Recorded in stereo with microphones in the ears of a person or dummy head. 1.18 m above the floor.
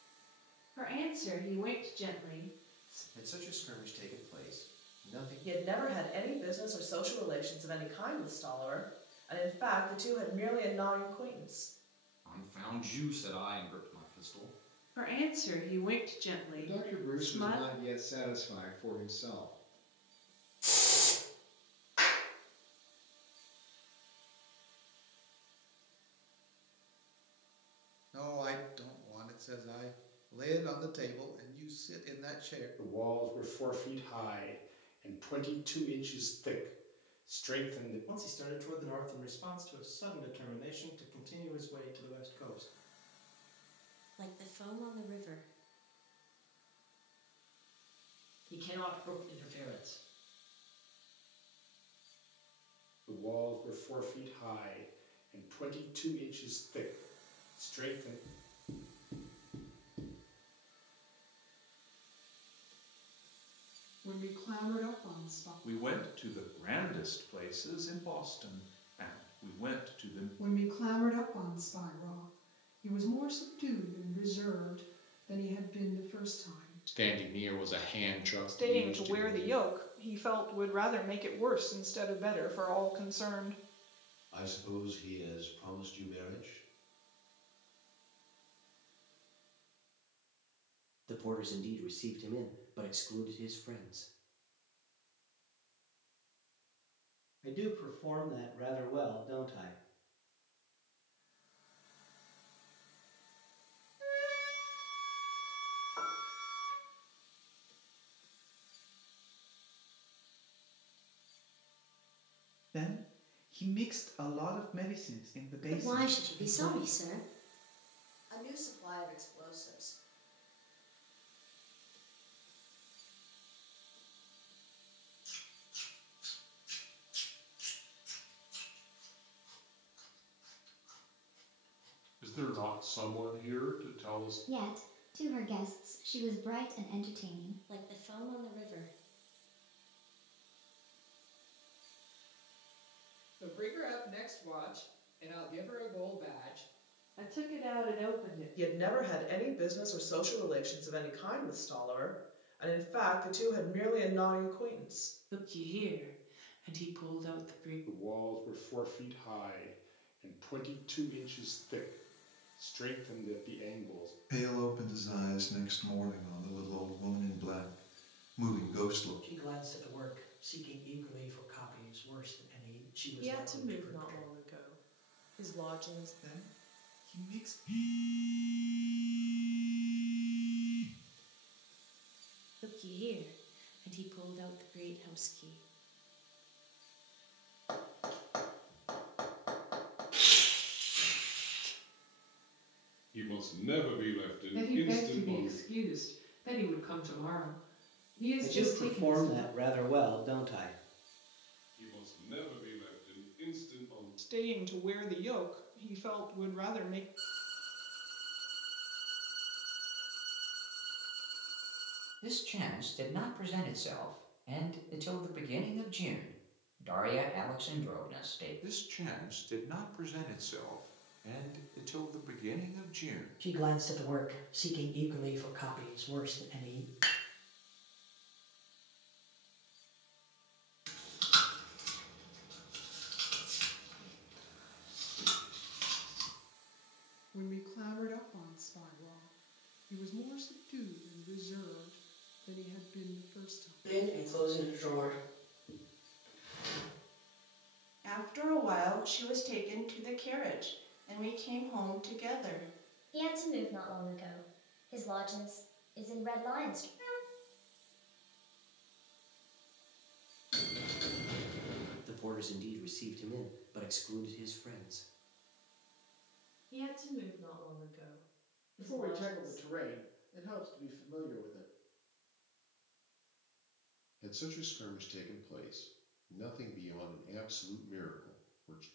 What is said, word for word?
For answer he winked gently. Had such a skirmish taken place, nothing... He had never had any business or social relations of any kind with Stolliver, and in fact the two had merely a nodding acquaintance. "Confound you," said I, and gripped my pistol. For answer he winked gently. But Doctor Bruce Smi- was not yet satisfied for himself. "No, I don't want it," says I. "Lay it on the table and you sit in that chair." The walls were four feet high and twenty-two inches thick, strengthened. Once he started toward the north in response to a sudden determination to continue his way to the west coast. Like the foam on the river. He cannot brook interference. The walls were four feet high and twenty-two inches thick, strengthened. When we clambered up on spot. We went to the grandest places in Boston, and we went to the... When we clambered up on Spy Rock, he was more subdued and reserved than he had been the first time. Standing near was a hand truck. Staying to wear the yoke, he felt, would rather make it worse instead of better for all concerned. I suppose he has promised you marriage? The porters indeed received him in, but excluded his friends. I do perform that rather well, don't I? Then he mixed a lot of medicines in the basin. But why should he be sorry, sir? A new supply of explosives. Is there not someone here to tell us? Yet, to her guests, she was bright and entertaining. Like the foam on the river. So bring her up next watch, and I'll give her a gold badge. I took it out and opened it. He had never had any business or social relations of any kind with Stolliver, and in fact the two had merely a nodding acquaintance. Look ye here, and he pulled out the brig. The walls were four feet high and twenty-two inches thick, strengthened at the angles. Hale opened his eyes next morning on the little old woman in black, moving ghostly. She glanced at the work, seeking eagerly for copies worse than any she was likely to perpetrate. He had to move not long ago. His lodgings. Then he mixed. Look ye here, and he pulled out the great house key. He must never be left in instant. That he begged to be excused, that he would come tomorrow. He has I just do perform that rather well, don't I? He must never be left in instant un... Staying to wear the yoke, he felt, would rather make... This chance did not present itself, and until the beginning of June, Darya Alexandrovna stayed. This chance did not present itself, and until the beginning of June. She glanced at the work, seeking eagerly for copies worse than any... When we clambered up on Spy Rock, he was more subdued and reserved than he had been the first time. In and close in a drawer. After a while, she was taken to the carriage, and we came home together. He had to move not long ago. His lodgings is in Red Lion Street. The porters indeed received him in, but excluded his friends. He had to move not long ago. His Before lodgings... we tackle the terrain, it helps to be familiar with it. Had such a skirmish taken place, nothing beyond an absolute miracle, or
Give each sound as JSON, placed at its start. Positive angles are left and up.
{"t": 0.8, "sound": "a woman speaking", "side_deg": 20, "distance_m": 2.0}
{"t": 3.1, "sound": "a man speaking", "side_deg": -10, "distance_m": 1.1}
{"t": 5.4, "sound": "a woman speaking", "side_deg": -15, "distance_m": 1.4}
{"t": 12.2, "sound": "a man speaking", "side_deg": -15, "distance_m": 1.5}
{"t": 15.0, "sound": "a woman speaking", "side_deg": 80, "distance_m": 0.8}
{"t": 16.6, "sound": "a man speaking", "side_deg": 35, "distance_m": 0.7}
{"t": 20.6, "sound": "a hiss", "side_deg": 65, "distance_m": 1.1}
{"t": 22.0, "sound": "a clap", "side_deg": 70, "distance_m": 1.6}
{"t": 28.1, "sound": "a man speaking", "side_deg": -55, "distance_m": 0.7}
{"t": 32.8, "sound": "a man speaking", "side_deg": 25, "distance_m": 1.7}
{"t": 38.1, "sound": "a man speaking", "side_deg": 50, "distance_m": 1.5}
{"t": 44.2, "sound": "a woman speaking", "side_deg": -55, "distance_m": 0.6}
{"t": 48.5, "sound": "a woman speaking", "side_deg": 25, "distance_m": 2.0}
{"t": 53.1, "sound": "a man speaking", "side_deg": 50, "distance_m": 1.6}
{"t": 58.2, "sound": "knocking", "side_deg": -30, "distance_m": 1.4}
{"t": 64.0, "sound": "a woman speaking", "side_deg": 55, "distance_m": 2.0}
{"t": 65.6, "sound": "a man speaking", "side_deg": 40, "distance_m": 0.6}
{"t": 70.4, "sound": "a woman speaking", "side_deg": 40, "distance_m": 1.5}
{"t": 76.9, "sound": "a man speaking", "side_deg": 40, "distance_m": 0.6}
{"t": 78.5, "sound": "a woman speaking", "side_deg": -5, "distance_m": 0.6}
{"t": 84.3, "sound": "a man speaking", "side_deg": 40, "distance_m": 1.9}
{"t": 91.1, "sound": "a man speaking", "side_deg": -40, "distance_m": 0.6}
{"t": 97.4, "sound": "a man speaking", "side_deg": 70, "distance_m": 1.7}
{"t": 104.0, "sound": "a flute", "side_deg": -75, "distance_m": 1.4}
{"t": 106.0, "sound": "a piano", "side_deg": 5, "distance_m": 0.7}
{"t": 112.7, "sound": "a man speaking", "side_deg": -5, "distance_m": 0.5}
{"t": 115.7, "sound": "a woman speaking", "side_deg": -70, "distance_m": 1.2}
{"t": 118.3, "sound": "a woman speaking", "side_deg": 65, "distance_m": 1.4}
{"t": 125.2, "sound": "chewing", "side_deg": 60, "distance_m": 1.7}
{"t": 132.2, "sound": "a man speaking", "side_deg": -5, "distance_m": 1.1}
{"t": 134.5, "sound": "a woman speaking", "side_deg": -20, "distance_m": 0.5}
{"t": 137.7, "sound": "a woman speaking", "side_deg": -25, "distance_m": 0.7}
{"t": 143.4, "sound": "a woman speaking", "side_deg": 50, "distance_m": 1.6}
{"t": 147.2, "sound": "a woman speaking", "side_deg": -20, "distance_m": 0.7}
{"t": 148.6, "sound": "a woman speaking", "side_deg": 65, "distance_m": 1.1}
{"t": 155.3, "sound": "a woman speaking", "side_deg": -70, "distance_m": 1.0}
{"t": 157.9, "sound": "a man speaking", "side_deg": 25, "distance_m": 0.6}
{"t": 164.3, "sound": "a man speaking", "side_deg": 70, "distance_m": 1.0}
{"t": 169.2, "sound": "a man speaking", "side_deg": 60, "distance_m": 1.7}
{"t": 173.2, "sound": "a woman speaking", "side_deg": -70, "distance_m": 0.7}
{"t": 176.2, "sound": "a man speaking", "side_deg": -70, "distance_m": 1.1}
{"t": 177.7, "sound": "a phone buzzing", "side_deg": 40, "distance_m": 0.6}
{"t": 182.6, "sound": "a woman speaking", "side_deg": -40, "distance_m": 0.5}
{"t": 187.7, "sound": "tapping", "side_deg": 20, "distance_m": 0.9}
{"t": 190.1, "sound": "laughter", "side_deg": -35, "distance_m": 1.2}
{"t": 193.1, "sound": "a man speaking", "side_deg": 45, "distance_m": 0.7}
{"t": 194.5, "sound": "a woman speaking", "side_deg": 55, "distance_m": 1.4}
{"t": 198.4, "sound": "a man speaking", "side_deg": -40, "distance_m": 0.7}
{"t": 201.8, "sound": "a man speaking", "side_deg": 40, "distance_m": 2.0}
{"t": 204.2, "sound": "a woman speaking", "side_deg": -40, "distance_m": 0.6}
{"t": 207.2, "sound": "a violin", "side_deg": -60, "distance_m": 1.0}
{"t": 212.2, "sound": "a man speaking", "side_deg": -25, "distance_m": 1.0}
{"t": 218.6, "sound": "a man speaking", "side_deg": -65, "distance_m": 0.8}
{"t": 223.4, "sound": "a man speaking", "side_deg": -10, "distance_m": 1.1}
{"t": 227.0, "sound": "dishes clattering", "side_deg": 70, "distance_m": 0.7}
{"t": 230.9, "sound": "chewing", "side_deg": -45, "distance_m": 1.3}
{"t": 237.3, "sound": "a woman speaking", "side_deg": 45, "distance_m": 0.5}
{"t": 243.8, "sound": "a drawer", "side_deg": 55, "distance_m": 1.0}
{"t": 248.0, "sound": "a woman speaking", "side_deg": -70, "distance_m": 1.4}
{"t": 253.1, "sound": "a woman speaking", "side_deg": 5, "distance_m": 1.4}
{"t": 257.0, "sound": "a flute", "side_deg": 55, "distance_m": 2.0}
{"t": 260.5, "sound": "a bell", "side_deg": 70, "distance_m": 1.1}
{"t": 262.1, "sound": "a man speaking", "side_deg": -55, "distance_m": 1.3}
{"t": 266.7, "sound": "a woman speaking", "side_deg": 20, "distance_m": 1.9}
{"t": 268.8, "sound": "a man speaking", "side_deg": 55, "distance_m": 1.2}
{"t": 274.2, "sound": "a man speaking", "side_deg": 35, "distance_m": 0.5}